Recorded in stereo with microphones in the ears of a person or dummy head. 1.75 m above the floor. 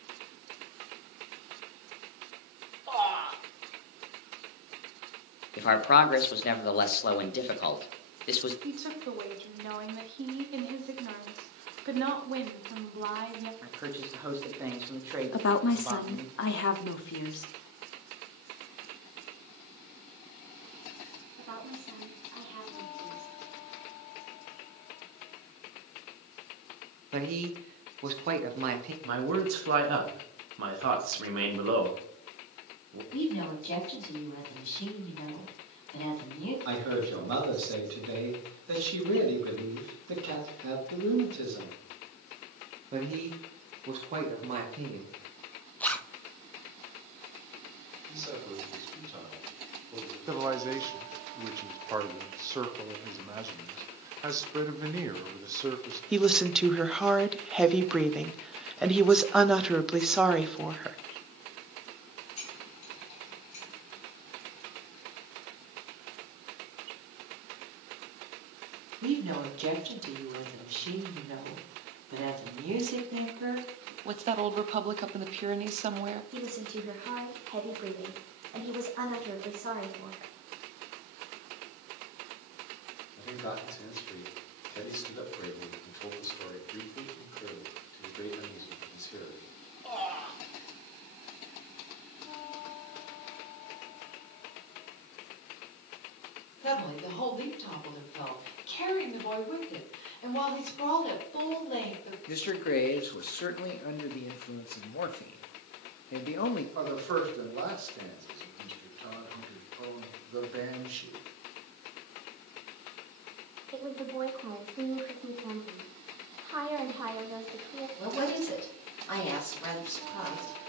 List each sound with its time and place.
2.9 s a man speaking: 20° right (ahead or behind), 2.5 m
5.6 s a man speaking: 55° left (ahead or behind), 0.8 m
8.6 s a woman speaking: 65° right (ahead or behind), 1.3 m
13.6 s a man speaking: 15° right (ahead or behind), 1.2 m
15.3 s a woman speaking: 65° left (ahead or behind), 0.8 m
21.4 s a woman speaking: 85° right, 3.5 m
27.1 s a man speaking: 50° right (ahead or behind), 1.2 m
29.0 s a man speaking: 80° right, 1.4 m
33.1 s a woman speaking: 45° left (ahead or behind), 4 m
36.6 s a man speaking: 80° right, 3.5 m
42.9 s a man speaking: 40° right (ahead or behind), 1.5 m
45.8 s a zipper: 10° left (ahead or behind), 0.5 m
48.1 s a man speaking: 20° right (ahead or behind), 2.5 m
50.3 s a man speaking: 20° right (ahead or behind), 0.9 m
56.1 s a woman speaking: 5° right (ahead or behind), 0.5 m
62.4 s cutlery clinking: 35° left (ahead or behind), 4 m
69.0 s a woman speaking: 85° right, 2.5 m
74.0 s a woman speaking: 40° right (ahead or behind), 0.6 m
76.3 s a woman speaking: 45° right (ahead or behind), 1.9 m
83.2 s a man speaking: 20° left (ahead or behind), 3.5 m
89.8 s a man speaking: 5° left (ahead or behind), 2.5 m
96.6 s a woman speaking: 40° left (ahead or behind), 3.5 m
102.3 s a man speaking: 55° left (ahead or behind), 0.7 m
106.8 s a man speaking: 75° right (ahead or behind), 2.5 m
113.7 s a woman speaking: 20° right (ahead or behind), 1.6 m
118.0 s a woman speaking: 15° left (ahead or behind), 3.5 m